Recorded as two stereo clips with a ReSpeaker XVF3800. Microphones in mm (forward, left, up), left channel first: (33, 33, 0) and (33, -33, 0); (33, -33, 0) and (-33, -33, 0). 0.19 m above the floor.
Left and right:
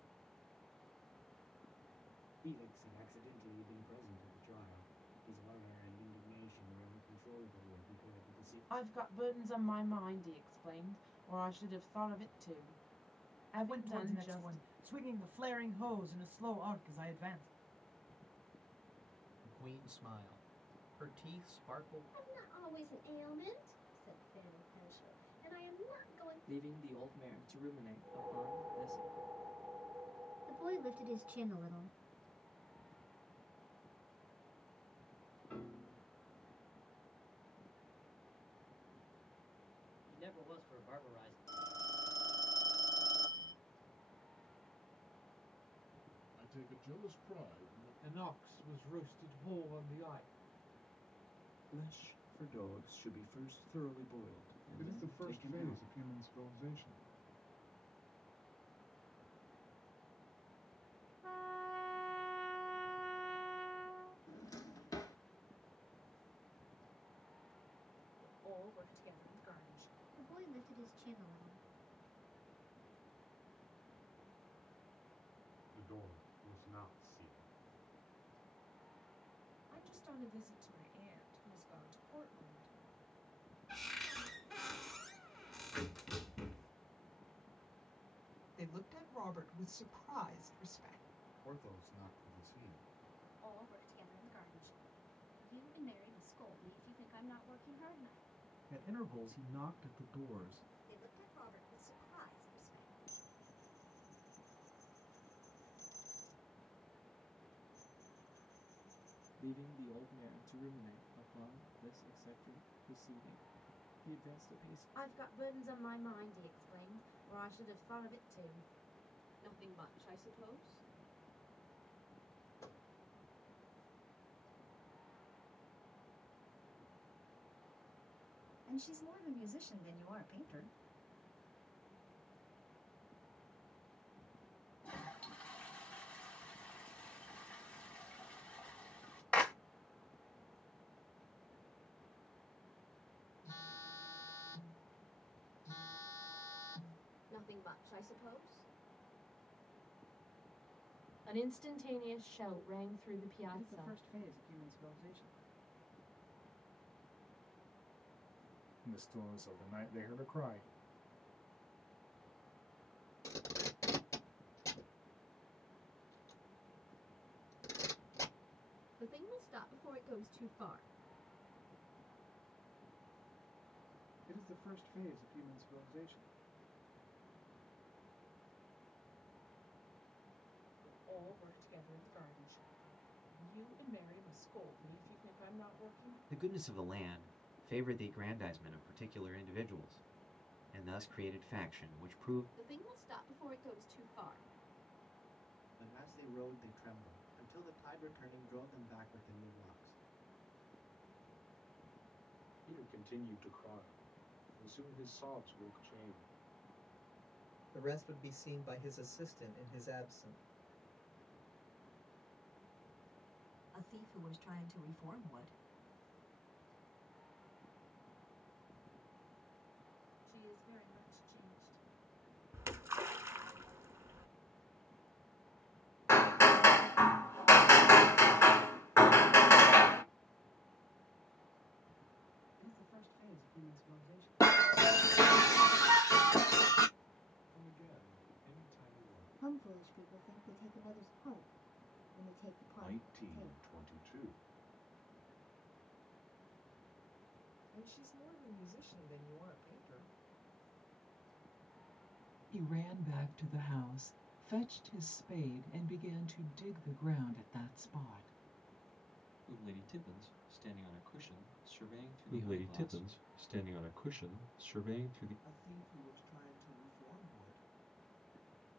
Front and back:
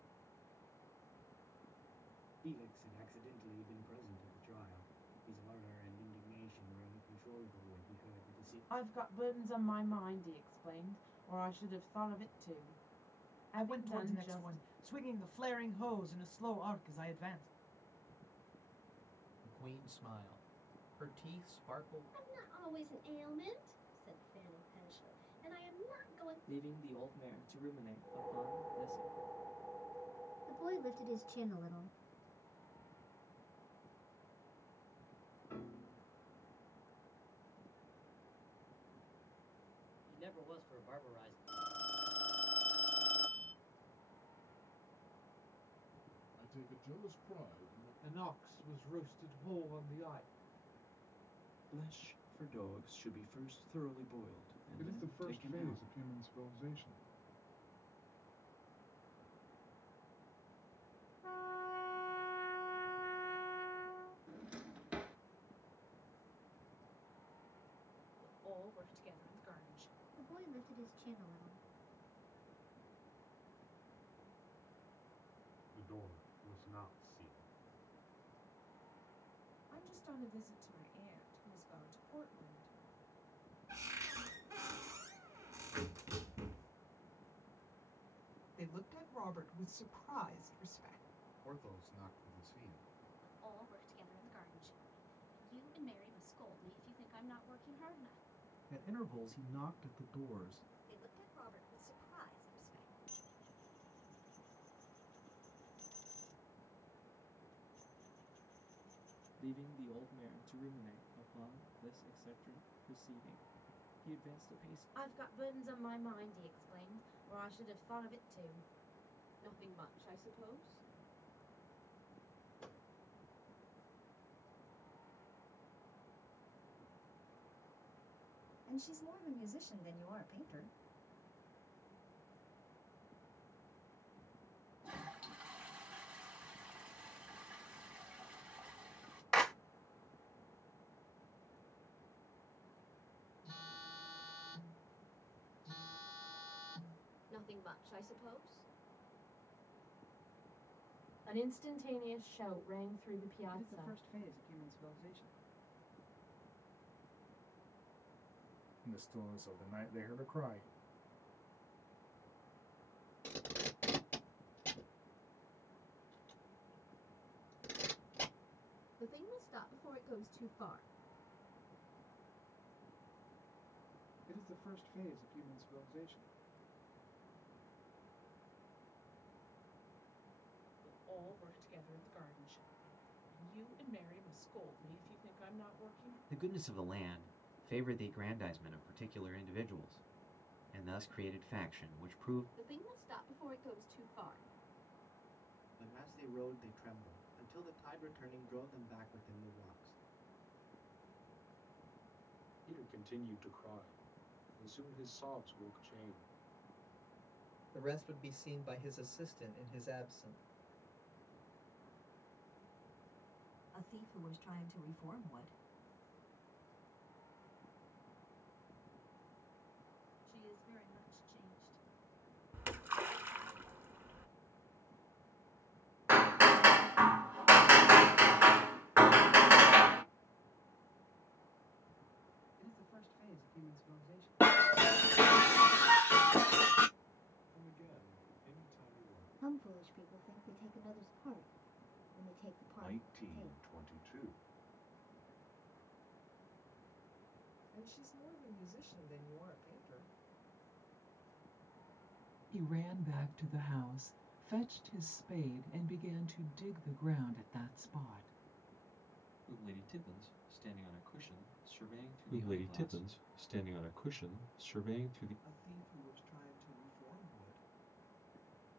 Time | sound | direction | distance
2.4 | a man speaking | 55° left | 2 m
8.7 | a woman speaking | straight ahead | 1.1 m
13.6 | a man speaking | 65° right | 1.1 m
19.4 | a man speaking | 130° right | 1.6 m
22.1 | a woman speaking | 110° left | 1.6 m
26.5 | a man speaking | 15° left | 1.3 m
28.0 | a whoosh | 95° right | 1.2 m
30.5 | a woman speaking | 30° right | 1.6 m
35.5 | a piano | 25° left | 1.5 m
40.1 | a man speaking | 45° left | 1.3 m
41.5 | a phone ringing | 65° left | 1.6 m
46.4 | a man speaking | 15° right | 1.7 m
48.0 | a man speaking | 35° left | 1.9 m
51.7 | a man speaking | 75° left | 2 m
54.8 | a man speaking | 55° left | 2.5 m
61.2 | a trumpet | straight ahead | 1.0 m
64.3 | a drawer | 110° left | 0.6 m
68.2 | a woman speaking | 85° left | 2 m
70.2 | a woman speaking | 165° right | 1.3 m
75.7 | a man speaking | 55° left | 2.5 m
79.7 | a woman speaking | 20° right | 1.3 m
83.7 | a cupboard door | 175° left | 0.6 m
88.6 | a woman speaking | 10° left | 1.8 m
91.4 | a man speaking | 75° left | 2.5 m
93.2 | a woman speaking | 75° left | 1.8 m
98.7 | a man speaking | 115° right | 1.2 m
100.9 | a woman speaking | 60° left | 2.5 m
103.1 | dishes clattering | 70° left | 1.6 m
109.4 | a man speaking | 100° left | 2.5 m
115.0 | a woman speaking | 85° left | 2.5 m
119.4 | a woman speaking | 165° right | 1.1 m
122.6 | a microwave | 70° left | 2 m
128.7 | a woman speaking | 25° left | 1.7 m
134.8 | a toilet flushing | 135° left | 0.8 m
139.3 | a clap | 60° left | 0.9 m
143.4 | a phone buzzing | 75° left | 2.0 m
147.3 | a woman speaking | 90° left | 2 m
151.3 | a woman speaking | 15° left | 1.6 m
153.5 | a man speaking | 40° right | 1.4 m
158.8 | a man speaking | 150° left | 1.2 m
163.2 | tape being pulled | 60° left | 2 m
169.0 | a woman speaking | 25° right | 1.6 m
174.3 | a man speaking | 45° left | 1.4 m
180.8 | a woman speaking | 85° left | 2 m
186.3 | a man speaking | 150° right | 1.1 m
192.6 | a woman speaking | 165° right | 1.1 m
195.8 | a man speaking | 60° left | 2.5 m
202.7 | a man speaking | 90° left | 1.5 m
207.7 | a man speaking | 110° left | 2.5 m
213.7 | a woman speaking | 5° left | 2.0 m
220.3 | a woman speaking | 60° left | 2.5 m
222.5 | a splash | 125° right | 0.6 m
226.1 | hammering | 130° left | 0.8 m
232.6 | a man speaking | 50° left | 2.5 m
234.4 | breaking glass | 60° left | 1.1 m
235.9 | a flute | 115° right | 0.6 m
237.5 | a man speaking | 45° left | 2.0 m
239.4 | a woman speaking | 110° left | 2.0 m
242.8 | a man speaking | 40° left | 1.6 m
247.7 | a woman speaking | 35° left | 1.8 m
252.5 | a woman speaking | 145° left | 1.2 m
259.5 | a man speaking | 20° left | 1.4 m
262.3 | a man speaking | 90° right | 1.2 m
265.4 | a woman speaking | 60° left | 2.5 m